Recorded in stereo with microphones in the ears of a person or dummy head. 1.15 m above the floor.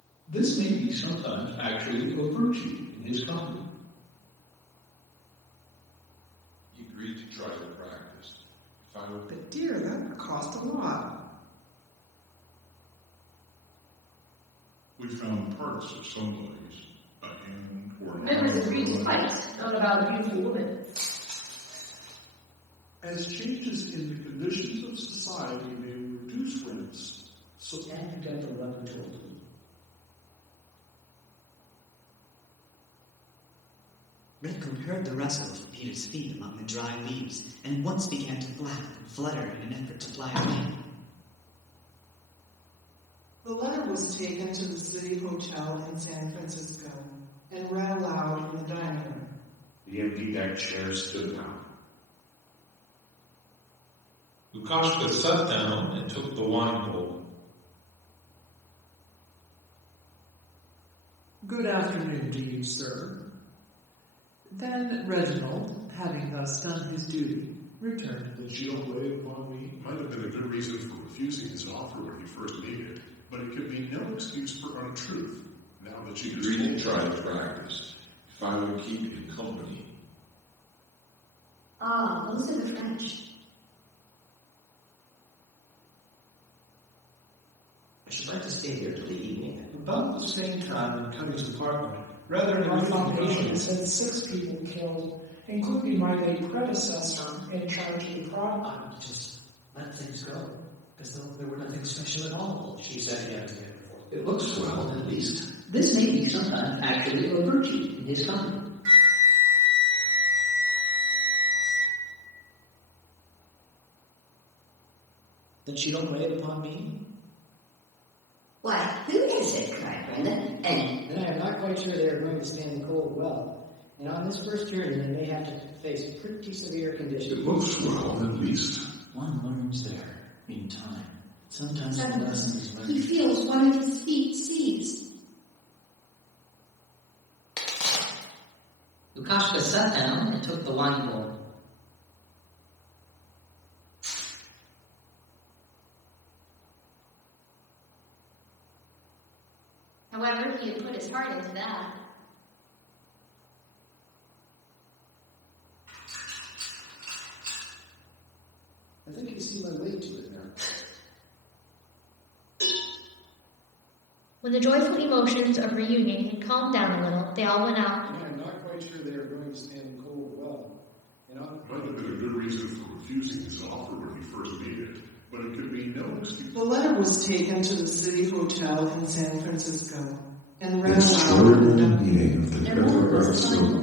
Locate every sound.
0.3 s a man speaking: 35° left (ahead or behind), 1.1 m
6.7 s a man speaking: 30° right (ahead or behind), 1.2 m
9.3 s a woman speaking: 65° right (ahead or behind), 0.6 m
15.0 s a man speaking: 65° right (ahead or behind), 1.0 m
18.2 s a woman speaking: 60° right (ahead or behind), 1.9 m
20.8 s keys jangling: 40° right (ahead or behind), 0.5 m
23.0 s a man speaking: 15° left (ahead or behind), 1.0 m
27.9 s a man speaking: 60° right (ahead or behind), 1.8 m
34.4 s a man speaking: 5° left (ahead or behind), 0.6 m
40.0 s tape being pulled: 5° right (ahead or behind), 0.9 m
43.4 s a woman speaking: 50° right (ahead or behind), 1.3 m
49.9 s a man speaking: 35° left (ahead or behind), 1.1 m
54.5 s a man speaking: 30° right (ahead or behind), 1.0 m
61.4 s a woman speaking: 15° right (ahead or behind), 0.5 m
68.4 s a man speaking: 30° right (ahead or behind), 1.1 m
69.8 s a man speaking: 75° left (ahead or behind), 0.8 m
76.2 s a man speaking: 35° right (ahead or behind), 2.0 m
81.8 s a woman speaking: 55° right (ahead or behind), 1.9 m
88.1 s a man speaking: 85° right, 1.7 m
89.7 s a man speaking: 60° right (ahead or behind), 1.0 m
92.6 s a woman speaking: 55° right (ahead or behind), 1.9 m
98.6 s a man speaking: centre (ahead or behind), 1.2 m
104.1 s a man speaking: 40° right (ahead or behind), 1.5 m
105.7 s a man speaking: 20° right (ahead or behind), 0.9 m
108.8 s a flute: 65° right (ahead or behind), 0.7 m
115.7 s a man speaking: 30° right (ahead or behind), 0.6 m
118.6 s a woman speaking: 75° right (ahead or behind), 1.5 m
121.1 s a man speaking: 85° right, 1.7 m
127.3 s a man speaking: 75° right (ahead or behind), 1.5 m
129.1 s a man speaking: 25° right (ahead or behind), 1.0 m
131.9 s a woman speaking: 60° right (ahead or behind), 1.5 m
137.6 s a crack: centre (ahead or behind), 0.6 m
139.2 s a man speaking: 60° right (ahead or behind), 1.1 m
144.0 s tearing paper: 75° right (ahead or behind), 1.9 m
150.1 s a woman speaking: 50° right (ahead or behind), 0.9 m
155.9 s a dropped coin: 45° right (ahead or behind), 1.8 m
159.1 s a man speaking: 25° left (ahead or behind), 0.8 m
160.6 s a gasp: 50° right (ahead or behind), 1.4 m
162.6 s a cowbell: 65° right (ahead or behind), 1.3 m
164.4 s a woman speaking: 40° left (ahead or behind), 0.6 m
168.0 s a man speaking: 60° right (ahead or behind), 0.9 m
171.6 s a man speaking: 55° right (ahead or behind), 0.8 m
176.5 s a woman speaking: 45° right (ahead or behind), 1.2 m
180.8 s a man speaking: 45° left (ahead or behind), 1.1 m
182.6 s a woman speaking: 30° right (ahead or behind), 0.8 m